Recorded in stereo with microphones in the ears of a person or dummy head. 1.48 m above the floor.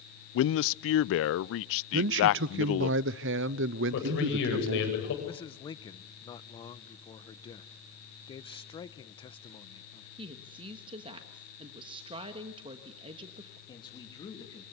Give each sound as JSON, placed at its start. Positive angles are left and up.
{"t": 0.3, "sound": "a man speaking", "side_deg": 70, "distance_m": 0.5}
{"t": 1.9, "sound": "a man speaking", "side_deg": -60, "distance_m": 0.7}
{"t": 3.9, "sound": "a man speaking", "side_deg": 65, "distance_m": 8.5}
{"t": 5.2, "sound": "a man speaking", "side_deg": 25, "distance_m": 1.0}
{"t": 10.2, "sound": "a woman speaking", "side_deg": -30, "distance_m": 1.6}
{"t": 13.7, "sound": "a man speaking", "side_deg": 20, "distance_m": 3.0}